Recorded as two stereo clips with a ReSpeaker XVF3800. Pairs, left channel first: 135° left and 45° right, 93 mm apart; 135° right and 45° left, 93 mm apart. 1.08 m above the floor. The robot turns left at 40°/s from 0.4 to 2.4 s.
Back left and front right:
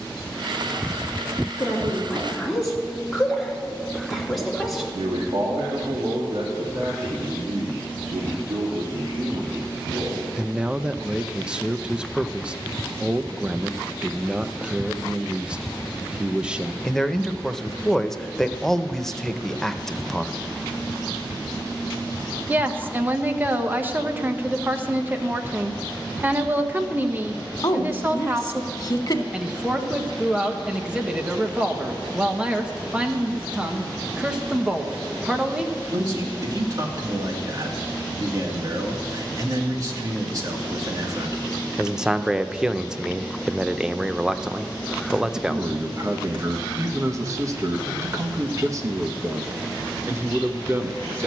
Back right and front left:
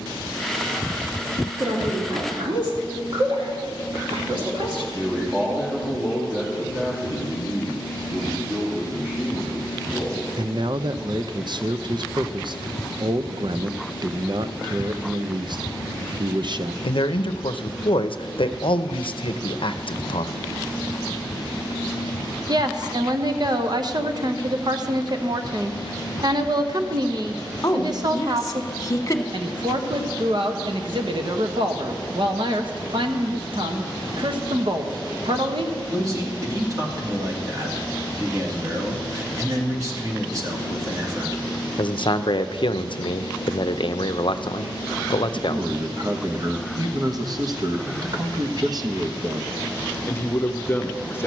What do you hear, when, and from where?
1.6 s a woman speaking: 80° left, 3 m; by 4.8 s 45° left, 3 m
4.9 s a man speaking: 15° right, 2 m
10.4 s a man speaking: 30° left, 0.5 m
16.8 s a man speaking: 140° right, 0.6 m
22.5 s a woman speaking: 20° left, 0.9 m
27.6 s a woman speaking: 175° left, 1.2 m
29.3 s a man speaking: 30° left, 1.2 m
35.9 s a man speaking: 5° right, 2.5 m
41.8 s a man speaking: 125° right, 0.5 m
45.3 s a man speaking: 5° left, 1.1 m
50.0 s a man speaking: 85° right, 0.7 m